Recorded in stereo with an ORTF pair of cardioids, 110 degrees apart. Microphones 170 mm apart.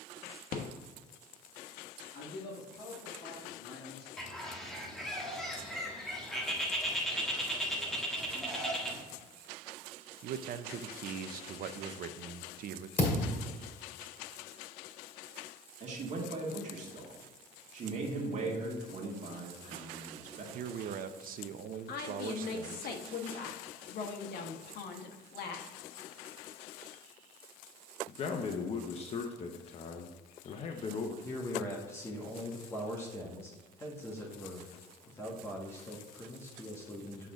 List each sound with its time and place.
0.5 s a rattle: 60° left, 1.2 m
2.1 s a man speaking: 50° left, 2 m
4.2 s a bird: straight ahead, 1.4 m
10.2 s a man speaking: 60° right, 0.6 m
13.0 s a thud: 10° left, 2.0 m
15.8 s a man speaking: 45° right, 2.0 m
20.5 s a man speaking: 55° right, 0.6 m
21.9 s a woman speaking: 65° left, 1.3 m
28.1 s a man speaking: 40° left, 0.8 m
31.2 s a man speaking: 15° left, 1.5 m